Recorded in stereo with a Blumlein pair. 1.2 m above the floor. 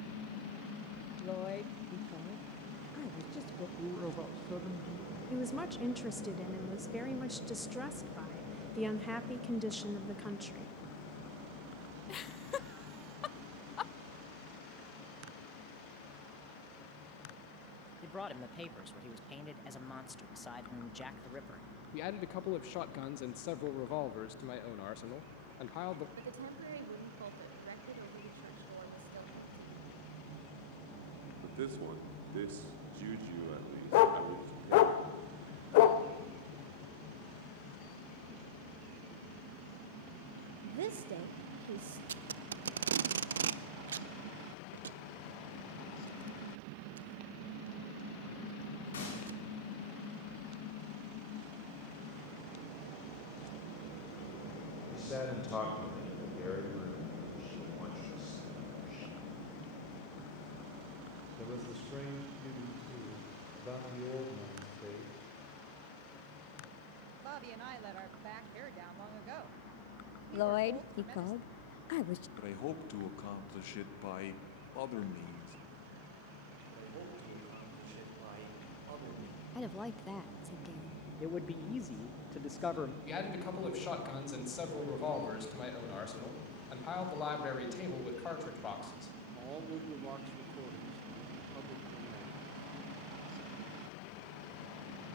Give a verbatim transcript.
Lloyd, he called. I was just before about seventeen. He was much interested in and was very much distressed by the unhappy condition of the country. They brought him the papers where he was painted as a monster beside whom Jack the Ripper. We added a couple of shotguns and several revolvers to my own arsenal, and piled the... But the temporary wooden pulpit erected over the church door was still empty. But this one, this juju at least, I was prepared. This day, he's... sat and talked with him in the very room she wanted to see. There was a strange beauty, too, about the old man's face. Bobby and I let our back hair down long ago. We Lloyd, he called. I was... But I hope to accomplish it by other means. I hope to accomplish it by other means. I'd have liked that, said Gary. It would be easy to discover. We added a couple of shotguns and several revolvers to my own arsenal, and piled the library table with cartridge boxes. All Woodward Watch recordings. Public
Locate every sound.
1.2 s a woman speaking: 25° left, 0.9 m
3.8 s a man speaking: 5° right, 1.3 m
5.3 s a woman speaking: straight ahead, 1.8 m
12.1 s laughter: 25° left, 0.6 m
18.0 s a man speaking: 10° left, 1.1 m
21.9 s a man speaking: 45° left, 1.0 m
26.2 s a woman speaking: 65° right, 1.6 m
31.4 s a man speaking: 55° right, 2 m
33.9 s a dog barking: 50° left, 2 m
40.6 s a woman speaking: 60° right, 0.9 m
42.1 s tape being pulled: 65° right, 0.7 m
48.9 s a gunshot: 60° left, 10 m
54.9 s a man speaking: 15° left, 6 m
61.4 s a man speaking: 5° left, 4.5 m
67.2 s a woman speaking: 45° right, 1.3 m
70.3 s a woman speaking: 50° left, 0.5 m
72.4 s a man speaking: 50° left, 2.0 m
76.7 s a man speaking: 50° right, 5.5 m
79.5 s a woman speaking: 5° left, 1.1 m
81.2 s a man speaking: 15° left, 1.3 m
83.0 s a man speaking: 20° left, 6.5 m
89.3 s a man speaking: 30° right, 3 m